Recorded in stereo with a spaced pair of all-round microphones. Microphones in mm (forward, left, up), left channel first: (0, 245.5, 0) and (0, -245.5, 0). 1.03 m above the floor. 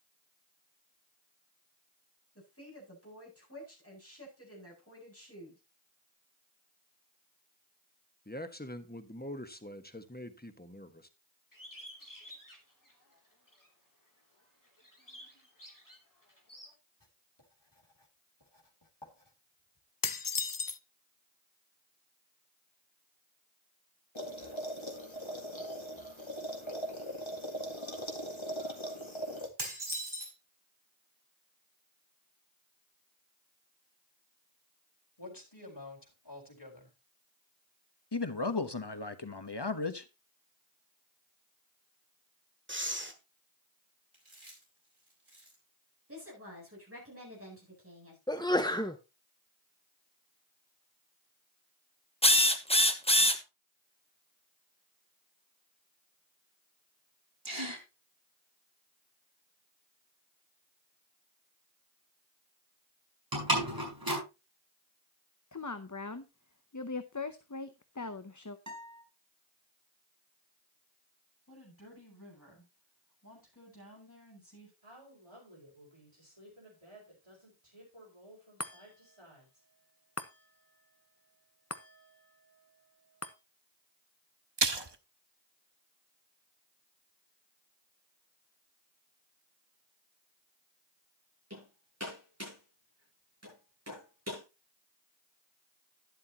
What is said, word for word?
The feet of the boy twitched and shifted in their pointed shoes. The accident with the motor sledge has made people nervous. What's the amount altogether? Even Ruggles and I like him on the average. This it was which recommended them to the king as... Come on, Brown. You'll be a first-rate fellowship. What a dirty river. Want to go down there and see how lovely it will be to sleep in a bed that doesn't tip or roll from side to sides.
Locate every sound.
2.4 s a woman speaking: 30° left (ahead or behind), 8 m
8.2 s a man speaking: 20° left (ahead or behind), 1.2 m
11.5 s a bird: 40° left (ahead or behind), 3 m
17.0 s writing: 55° left (ahead or behind), 3 m
20.0 s dishes clattering: 45° left (ahead or behind), 0.5 m
24.1 s boiling: 70° left (ahead or behind), 2 m
29.6 s dishes clattering: 70° right (ahead or behind), 4.5 m
35.2 s a man speaking: 55° left (ahead or behind), 4 m
38.1 s a man speaking: 55° left (ahead or behind), 1.2 m
42.7 s breathing: 25° right (ahead or behind), 1.6 m
44.1 s chewing: 80° right, 5.5 m
46.1 s a woman speaking: 25° right (ahead or behind), 8.5 m
48.3 s a sneeze: 10° left (ahead or behind), 0.9 m
52.2 s a drill: 10° left (ahead or behind), 1.0 m
57.5 s a gasp: 75° right (ahead or behind), 3 m
63.3 s a door slam: 45° right (ahead or behind), 7 m
65.5 s a woman speaking: 35° left (ahead or behind), 0.7 m
68.7 s a guitar: 35° right (ahead or behind), 4.5 m
71.5 s a woman speaking: 25° left (ahead or behind), 9 m
74.8 s a woman speaking: 85° right, 5 m
78.6 s a chime: 30° left (ahead or behind), 0.8 m
84.6 s a splash: 55° right (ahead or behind), 0.9 m
91.5 s hammering: 30° right (ahead or behind), 9 m